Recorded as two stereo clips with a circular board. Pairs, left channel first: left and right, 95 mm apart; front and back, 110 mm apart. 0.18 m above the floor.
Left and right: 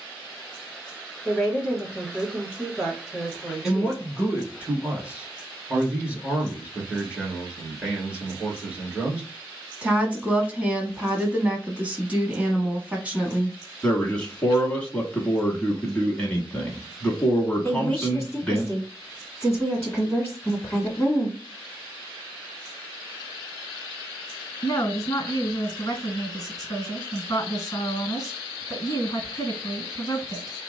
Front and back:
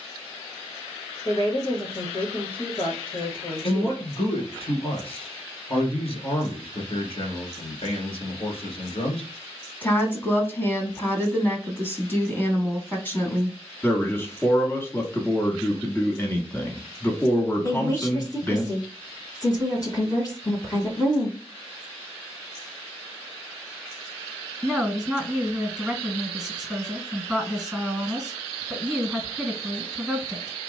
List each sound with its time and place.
1.2 s a woman speaking: 5° right, 1.8 m
3.6 s a man speaking: 10° right, 2 m
9.8 s a woman speaking: 40° right, 1.1 m
13.8 s a man speaking: 25° left, 1.0 m
17.6 s a woman speaking: 15° left, 1.9 m
24.6 s a woman speaking: 95° left, 1.6 m